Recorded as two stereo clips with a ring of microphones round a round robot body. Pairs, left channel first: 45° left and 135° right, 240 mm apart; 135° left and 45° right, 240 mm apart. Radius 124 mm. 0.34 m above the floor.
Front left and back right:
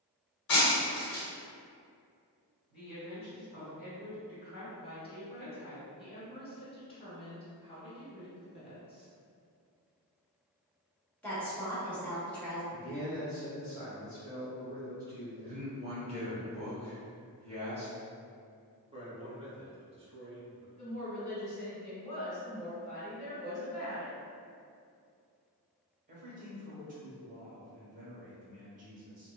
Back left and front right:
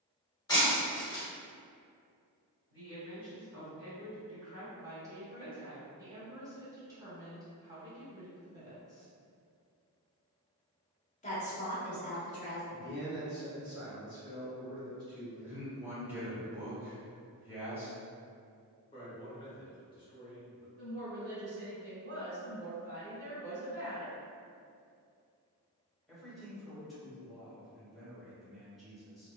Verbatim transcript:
The Adventures of Edward de Crack by Kay Redhead. The Empress had determined how to get rid of the beds. That spot is Alcatraz. Again, a sudden silence fell over those two men. Didn't one get a book? He asked. Describe one method of destroying the... The more religious anything was, the more fighting there was about it. Everything for which we love and venerate the man Jesus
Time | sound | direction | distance
0.5 | breaking glass | 60° left | 1.2 m
2.7 | a woman speaking | 70° left | 1.8 m
4.8 | a woman speaking | 10° left | 0.9 m
11.2 | a woman speaking | 125° left | 0.9 m
12.7 | a man speaking | 85° right | 1.3 m
15.4 | a man speaking | 115° right | 1.1 m
18.9 | a man speaking | 175° right | 0.9 m
20.8 | a woman speaking | 20° right | 1.4 m
26.1 | a man speaking | 135° right | 0.9 m